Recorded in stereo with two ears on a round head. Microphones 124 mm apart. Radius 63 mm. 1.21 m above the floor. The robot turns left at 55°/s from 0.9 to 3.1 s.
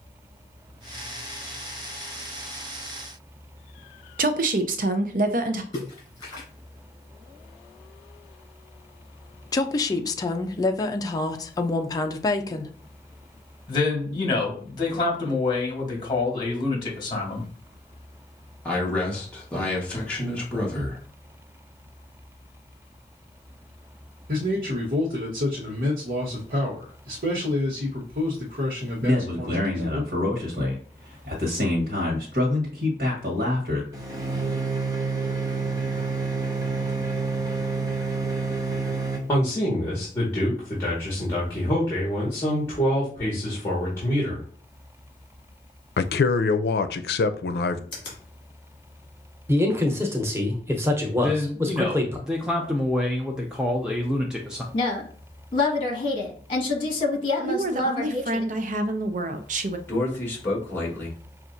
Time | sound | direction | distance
4.2 | a woman speaking | 70° right (ahead or behind) | 0.7 m
5.7 | a splash | 30° left (ahead or behind) | 2.5 m
9.5 | a woman speaking | 25° left (ahead or behind) | 0.6 m
13.7 | a man speaking | 35° left (ahead or behind) | 2.0 m
18.6 | a man speaking | 10° left (ahead or behind) | 1.4 m
24.3 | a man speaking | 80° right | 1.3 m
29.0 | a man speaking | 75° right (ahead or behind) | 1.3 m
33.9 | a microwave | 25° right (ahead or behind) | 0.8 m
39.3 | a man speaking | 20° left (ahead or behind) | 1.7 m
46.0 | a man speaking | 85° left | 0.5 m
47.9 | a finger snap | 35° left (ahead or behind) | 2 m
49.5 | a man speaking | 20° right (ahead or behind) | 0.8 m
51.2 | a man speaking | 5° right (ahead or behind) | 0.6 m
54.7 | a woman speaking | 40° left (ahead or behind) | 1.9 m
57.4 | a woman speaking | 60° right (ahead or behind) | 0.6 m
59.9 | a man speaking | 20° left (ahead or behind) | 2 m